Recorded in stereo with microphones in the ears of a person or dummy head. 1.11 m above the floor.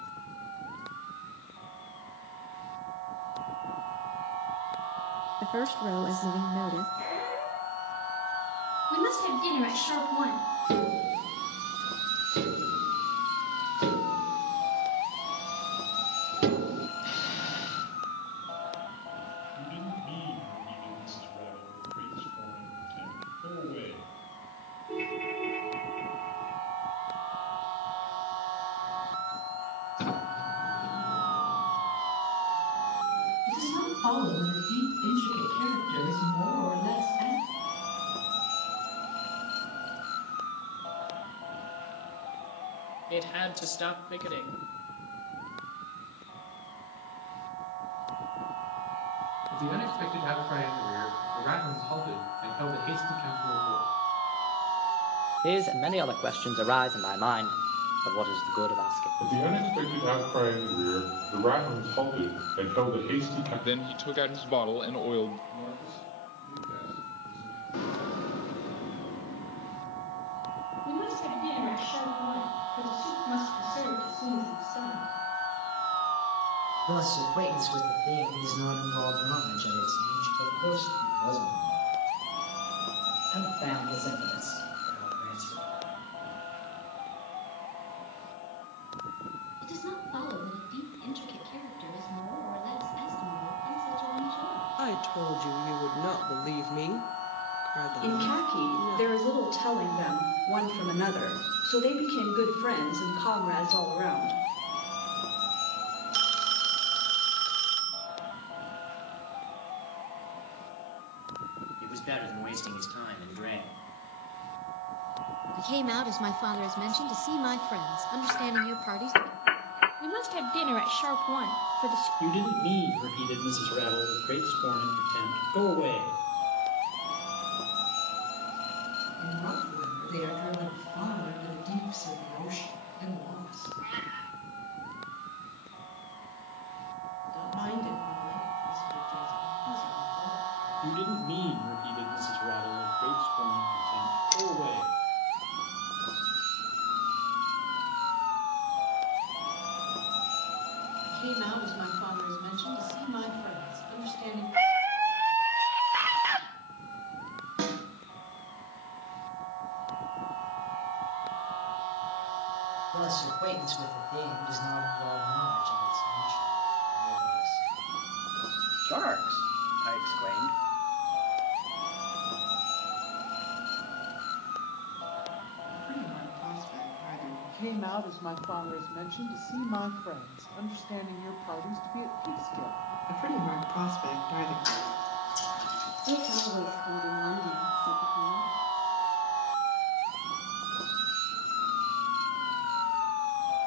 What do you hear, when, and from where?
5.4 s a woman speaking: 15° right (ahead or behind), 0.6 m
7.0 s a squeak: 45° left (ahead or behind), 5.5 m
8.9 s a woman speaking: 80° left, 6 m
10.7 s tapping: 55° right (ahead or behind), 0.5 m
17.0 s an explosion: 50° left (ahead or behind), 4.5 m
19.6 s a man speaking: 50° left (ahead or behind), 8 m
24.9 s a ringtone: 5° right (ahead or behind), 5.5 m
30.0 s a sliding door: 55° left (ahead or behind), 2 m
33.5 s a woman speaking: 70° left (ahead or behind), 9.5 m
43.1 s a woman speaking: 70° left (ahead or behind), 2 m
49.5 s a man speaking: 60° right (ahead or behind), 7.5 m
55.4 s a man speaking: 5° right (ahead or behind), 1.0 m
59.2 s a man speaking: 40° right (ahead or behind), 5 m
63.6 s a man speaking: 35° left (ahead or behind), 0.8 m
65.5 s a man speaking: 70° left (ahead or behind), 8.5 m
67.7 s an explosion: 90° left, 1.7 m
70.8 s a woman speaking: 50° left (ahead or behind), 6.5 m
76.9 s a man speaking: 75° right (ahead or behind), 9.5 m
80.4 s a man speaking: 85° left, 6 m
83.3 s a man speaking: 40° left (ahead or behind), 4.5 m
89.6 s a woman speaking: 65° left (ahead or behind), 7 m
94.8 s a woman speaking: 55° left (ahead or behind), 1.3 m
98.0 s a woman speaking: 65° left (ahead or behind), 5 m
103.7 s a piano: 70° left (ahead or behind), 1.9 m
106.1 s a phone ringing: 75° right (ahead or behind), 1.5 m
111.8 s a man speaking: 75° left (ahead or behind), 2.5 m
115.6 s a woman speaking: 50° right (ahead or behind), 0.8 m
118.3 s hammering: 65° left (ahead or behind), 0.6 m
120.0 s a woman speaking: centre (ahead or behind), 1.0 m
122.2 s a man speaking: 40° left (ahead or behind), 3.5 m
129.2 s a woman speaking: 80° left, 9 m
133.8 s a cat meowing: 60° right (ahead or behind), 2 m
137.3 s a woman speaking: 55° left (ahead or behind), 6 m
140.8 s a man speaking: 30° right (ahead or behind), 2.5 m
144.3 s a finger snap: 60° left (ahead or behind), 2.5 m
151.1 s a woman speaking: 80° right, 7.5 m
154.5 s a scream: 15° right (ahead or behind), 1.0 m
157.6 s a snare drum: 65° right (ahead or behind), 3 m
162.9 s a man speaking: 65° right (ahead or behind), 6 m
168.8 s a man speaking: 10° right (ahead or behind), 2.0 m
175.7 s a woman speaking: 80° left, 9 m
177.4 s a woman speaking: 15° left (ahead or behind), 1.6 m
183.1 s a woman speaking: 40° left (ahead or behind), 3 m
184.7 s keys jangling: 75° left (ahead or behind), 5.5 m
186.1 s a woman speaking: 80° right, 2.5 m